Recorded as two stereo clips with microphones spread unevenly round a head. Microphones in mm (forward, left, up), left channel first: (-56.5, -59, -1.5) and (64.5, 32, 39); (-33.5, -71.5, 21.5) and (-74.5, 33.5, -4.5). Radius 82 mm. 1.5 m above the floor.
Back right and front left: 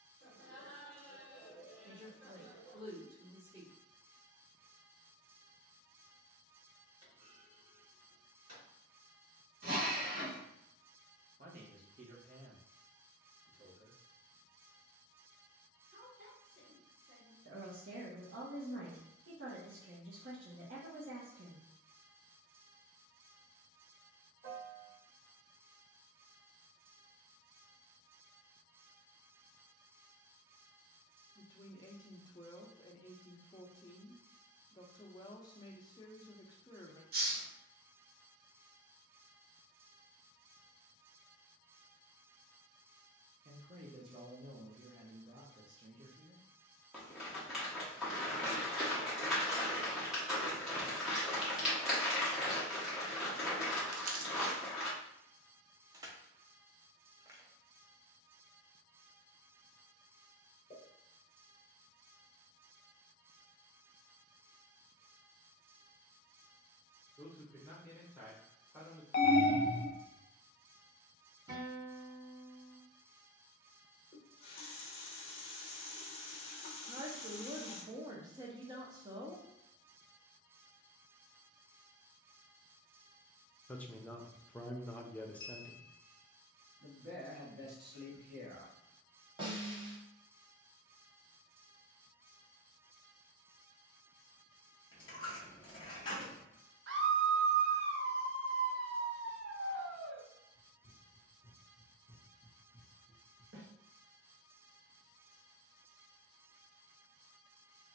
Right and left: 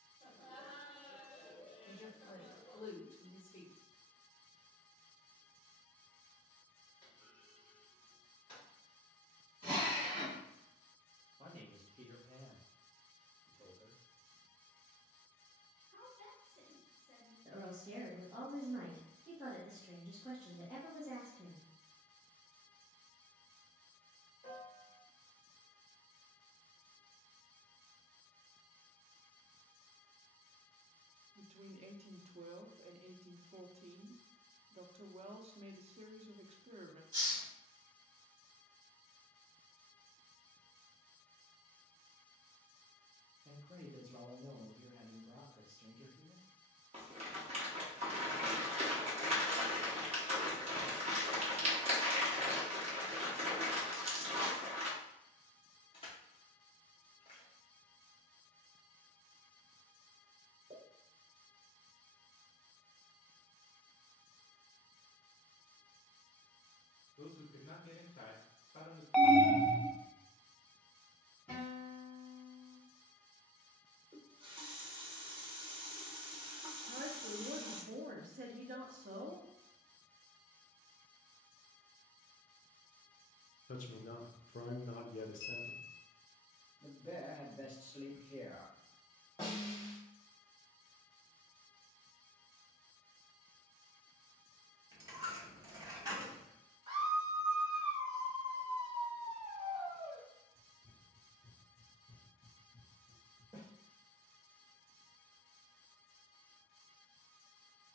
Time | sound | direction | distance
0.2 | laughter | 10° left | 1.9 m
1.8 | a woman speaking | 15° right | 1.5 m
7.0 | a clunk | 5° left | 2.0 m
9.6 | a drill | 45° left | 1.1 m
11.4 | a man speaking | 55° left | 0.8 m
15.9 | a woman speaking | 80° left | 1.2 m
17.4 | a woman speaking | 25° left | 1.0 m
24.4 | a piano | 10° right | 1.9 m
31.4 | a woman speaking | 145° left | 0.6 m
37.1 | a hiss | 40° left | 0.7 m
43.5 | a man speaking | 55° left | 0.6 m
46.9 | a rattle | 100° left | 0.9 m
53.9 | crumpling | 80° left | 0.5 m
55.9 | crushing | 25° right | 0.6 m
60.7 | a pop | 155° left | 0.9 m
67.2 | a man speaking | 40° right | 0.9 m
69.1 | an alarm | 160° right | 0.7 m
71.5 | a guitar | 5° right | 1.2 m
74.1 | a running tap | 160° left | 0.9 m
76.8 | a woman speaking | 95° left | 0.7 m
83.7 | a man speaking | 60° right | 0.5 m
85.4 | a clink | 70° right | 0.7 m
86.8 | a man speaking | 10° left | 1.4 m
89.4 | a snare drum | 10° right | 1.2 m
94.9 | a dropped coin | 155° left | 0.8 m
96.9 | a scream | 45° left | 0.6 m
100.5 | running footsteps | 100° left | 1.5 m
103.5 | a snare drum | 40° left | 1.0 m